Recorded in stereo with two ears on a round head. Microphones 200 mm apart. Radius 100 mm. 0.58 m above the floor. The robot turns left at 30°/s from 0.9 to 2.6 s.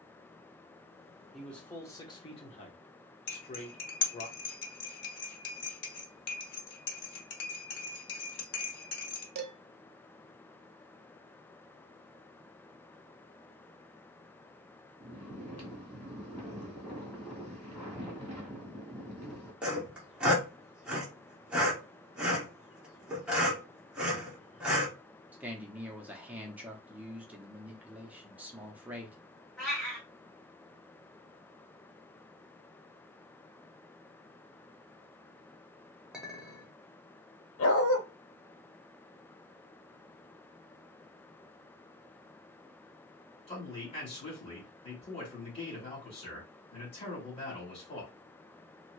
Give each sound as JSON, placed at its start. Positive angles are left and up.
{"t": 1.3, "sound": "a man speaking", "side_deg": 0, "distance_m": 1.0}
{"t": 3.3, "sound": "cutlery clinking", "side_deg": 50, "distance_m": 0.9}
{"t": 9.3, "sound": "dishes clattering", "side_deg": -45, "distance_m": 0.5}
{"t": 15.0, "sound": "snoring", "side_deg": 10, "distance_m": 2.0}
{"t": 19.6, "sound": "sawing", "side_deg": -5, "distance_m": 1.2}
{"t": 25.3, "sound": "a man speaking", "side_deg": -5, "distance_m": 0.7}
{"t": 29.6, "sound": "a cat meowing", "side_deg": 5, "distance_m": 1.5}
{"t": 36.1, "sound": "a clink", "side_deg": -5, "distance_m": 1.1}
{"t": 37.6, "sound": "a dog barking", "side_deg": 65, "distance_m": 1.1}
{"t": 43.5, "sound": "a man speaking", "side_deg": 25, "distance_m": 2.0}